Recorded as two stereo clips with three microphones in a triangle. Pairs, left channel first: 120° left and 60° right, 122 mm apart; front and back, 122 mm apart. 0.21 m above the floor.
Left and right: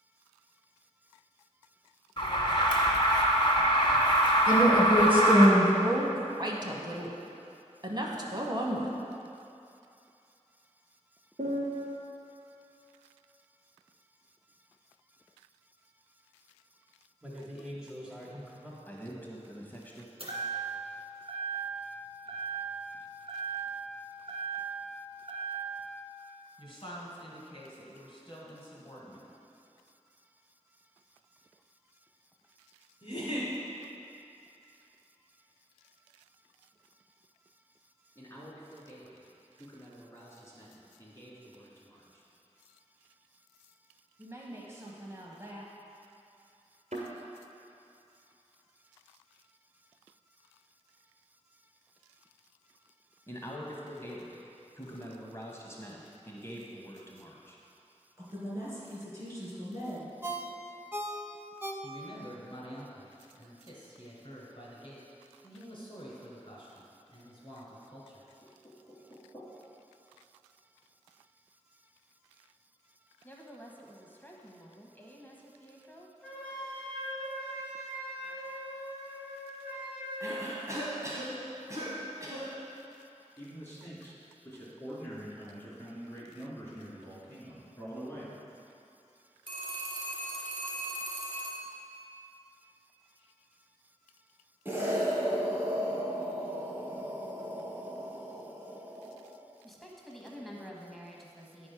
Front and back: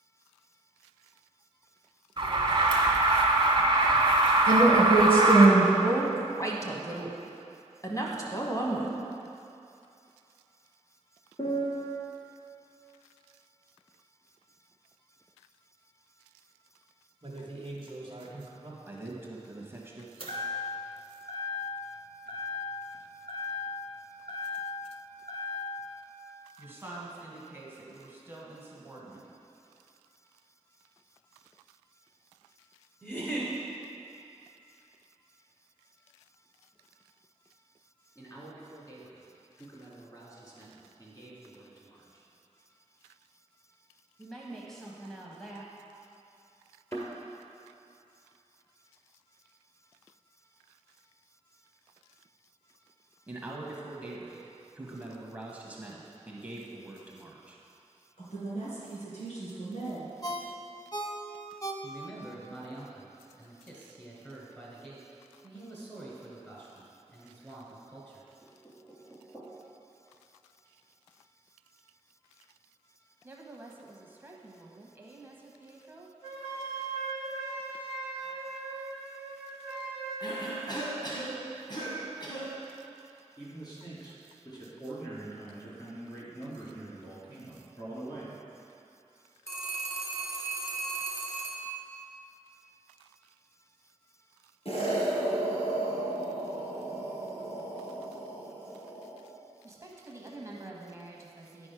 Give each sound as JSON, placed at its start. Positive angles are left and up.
{"t": 2.2, "sound": "an alarm", "azimuth_deg": 150, "distance_m": 1.0}
{"t": 4.5, "sound": "a woman speaking", "azimuth_deg": 10, "distance_m": 1.9}
{"t": 5.8, "sound": "a woman speaking", "azimuth_deg": -40, "distance_m": 1.2}
{"t": 11.4, "sound": "a piano", "azimuth_deg": -45, "distance_m": 2.0}
{"t": 17.2, "sound": "a man speaking", "azimuth_deg": -155, "distance_m": 1.3}
{"t": 18.9, "sound": "a man speaking", "azimuth_deg": 160, "distance_m": 1.1}
{"t": 20.2, "sound": "a chime", "azimuth_deg": -30, "distance_m": 1.9}
{"t": 26.6, "sound": "a woman speaking", "azimuth_deg": 115, "distance_m": 1.7}
{"t": 33.0, "sound": "a giggle", "azimuth_deg": 70, "distance_m": 2.5}
{"t": 38.1, "sound": "a man speaking", "azimuth_deg": 55, "distance_m": 2.5}
{"t": 44.2, "sound": "a woman speaking", "azimuth_deg": -80, "distance_m": 1.0}
{"t": 46.9, "sound": "a thud", "azimuth_deg": -65, "distance_m": 1.8}
{"t": 53.3, "sound": "a man speaking", "azimuth_deg": 125, "distance_m": 1.0}
{"t": 58.2, "sound": "a woman speaking", "azimuth_deg": 5, "distance_m": 3.5}
{"t": 60.2, "sound": "a ringtone", "azimuth_deg": -5, "distance_m": 0.6}
{"t": 61.8, "sound": "a man speaking", "azimuth_deg": 75, "distance_m": 2.5}
{"t": 68.4, "sound": "knocking", "azimuth_deg": 55, "distance_m": 2.5}
{"t": 73.2, "sound": "a woman speaking", "azimuth_deg": 155, "distance_m": 0.9}
{"t": 76.2, "sound": "a flute", "azimuth_deg": 40, "distance_m": 2.5}
{"t": 80.2, "sound": "a cough", "azimuth_deg": -10, "distance_m": 1.6}
{"t": 83.4, "sound": "a man speaking", "azimuth_deg": 50, "distance_m": 3.0}
{"t": 89.5, "sound": "a phone ringing", "azimuth_deg": -65, "distance_m": 1.7}
{"t": 94.7, "sound": "an explosion", "azimuth_deg": 10, "distance_m": 1.8}
{"t": 99.6, "sound": "a woman speaking", "azimuth_deg": -150, "distance_m": 1.0}